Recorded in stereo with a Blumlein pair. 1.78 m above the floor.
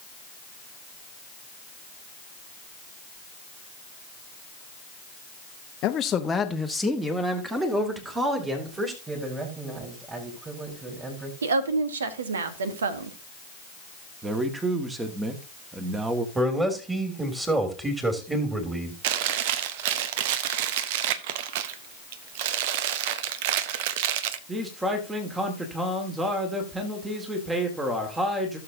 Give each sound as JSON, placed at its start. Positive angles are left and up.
{"t": 5.8, "sound": "a man speaking", "azimuth_deg": 35, "distance_m": 0.8}
{"t": 9.1, "sound": "a man speaking", "azimuth_deg": -15, "distance_m": 3.5}
{"t": 11.4, "sound": "a woman speaking", "azimuth_deg": -65, "distance_m": 1.4}
{"t": 14.2, "sound": "a man speaking", "azimuth_deg": -15, "distance_m": 1.8}
{"t": 16.4, "sound": "a man speaking", "azimuth_deg": -10, "distance_m": 3.0}
{"t": 19.0, "sound": "chewing", "azimuth_deg": -50, "distance_m": 0.7}
{"t": 24.5, "sound": "a man speaking", "azimuth_deg": -15, "distance_m": 1.9}